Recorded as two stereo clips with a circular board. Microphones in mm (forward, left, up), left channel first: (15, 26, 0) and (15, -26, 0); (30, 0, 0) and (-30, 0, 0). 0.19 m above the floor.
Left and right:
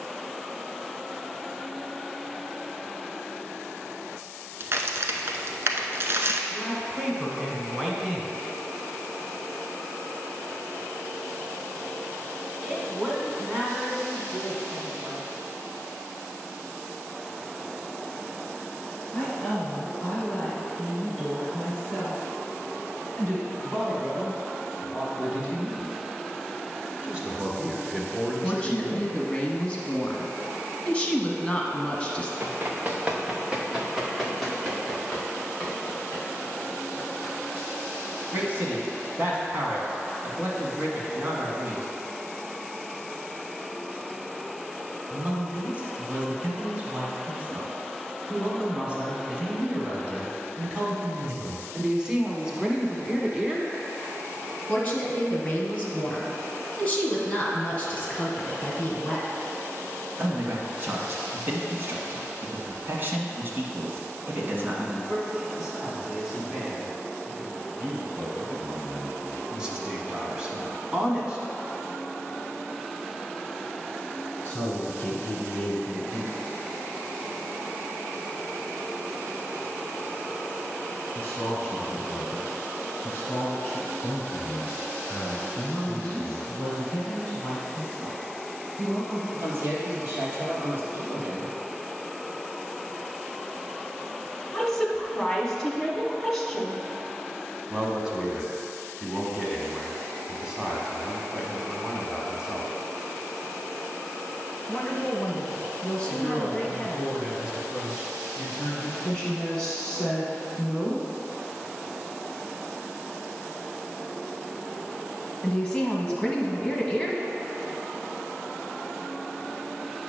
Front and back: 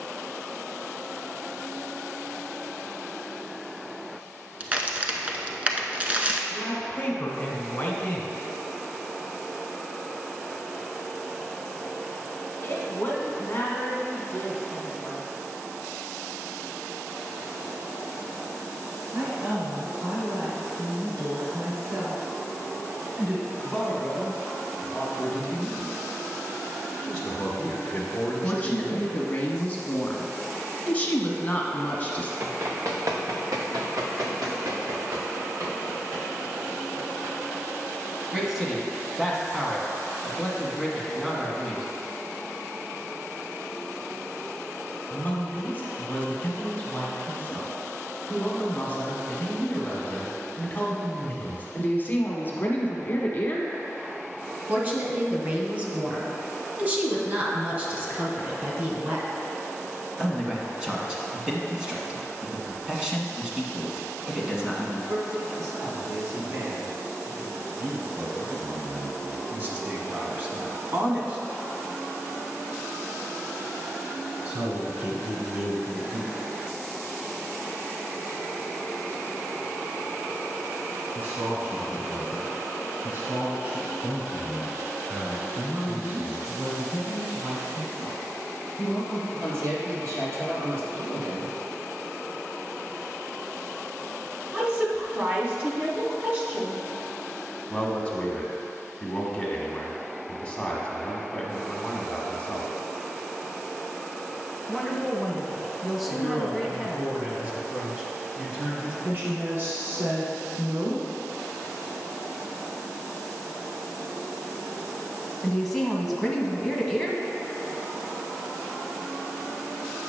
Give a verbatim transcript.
Black paper and white ink. It wouldn't matter if you did anyway. I own five light clean doors myself. And if Barbara offered it to me, just above your pinboard. Fortunately, the rain was born, and she was not much to say. Great city, vast power, a collective drink beyond our dreams. Among these was the Emperor's wife himself, who welcomed Masa as he knew around her and called him Nipple. And do you see how he's grinning from ear to ear? Fortunately, the rain was warm, and she was not much discomforted by being wet. Only read the charts have been constructed with the perfection and equality. If it does not meet perfect as solidly as you can. You clever among them. Missus Big Daughter smile. Honest. So what can you do? The soft brother. The soft open. Among these was the Emperor's wife himself. He welcomed the concierge to the chateau almost followed him. I'm surprised to hear the question. Well, let's waive it. He won't get anywhere. And besides, I haven't quite made my mind about myself. Wonderful, wonderful. You'll soon have a great head. Bored at his approach. You turned her. And she has said no? And do you see how he's grinning from ear to ear?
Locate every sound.
4.6 s a crack: 115° right, 0.7 m
6.5 s a man speaking: 15° right, 1.7 m
12.6 s a woman speaking: 25° right, 1.6 m
19.1 s a woman speaking: 165° left, 2 m
23.6 s a man speaking: 30° right, 1.5 m
25.2 s a man speaking: 55° right, 1.5 m
28.4 s a woman speaking: 40° left, 1.2 m
32.4 s running footsteps: 135° right, 1.3 m; by 37.4 s 155° left, 3.5 m
38.3 s a man speaking: 100° right, 1.6 m
45.1 s a man speaking: 40° right, 1.8 m
51.8 s a woman speaking: 25° right, 1.3 m
54.7 s a woman speaking: 145° left, 1.9 m
60.2 s a man speaking: 110° right, 1.4 m
65.1 s a man speaking: 170° right, 2 m
67.6 s a man speaking: 150° left, 2 m
69.5 s a man speaking: 150° right, 1.2 m
74.5 s a man speaking: 145° left, 1.5 m
81.2 s a man speaking: 155° left, 2 m
85.6 s a man speaking: 155° left, 1.8 m
89.3 s a woman speaking: 140° right, 2 m
94.5 s a woman speaking: 160° left, 1.1 m
97.7 s a man speaking: 35° right, 1.3 m
104.7 s a woman speaking: 95° left, 1.0 m
106.1 s a man speaking: 135° right, 1.5 m
109.0 s a woman speaking: 165° left, 1.6 m
115.4 s a woman speaking: 80° left, 1.4 m